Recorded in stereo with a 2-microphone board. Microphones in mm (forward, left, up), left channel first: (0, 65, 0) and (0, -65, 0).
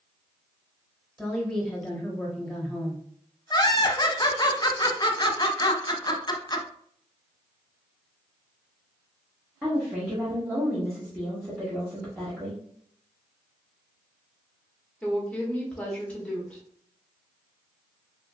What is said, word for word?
Dolly Reed had done her work and gone home. I'm afraid you're rather lonely, Missus Beale, said the girl sympathetically. It will give me pleasure to do it.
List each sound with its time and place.
1.2 s a woman speaking: 5° left (ahead or behind), 0.9 m
3.5 s laughter: 30° left (ahead or behind), 0.5 m
9.6 s a woman speaking: 15° right (ahead or behind), 1.0 m
15.0 s a woman speaking: 10° left (ahead or behind), 1.0 m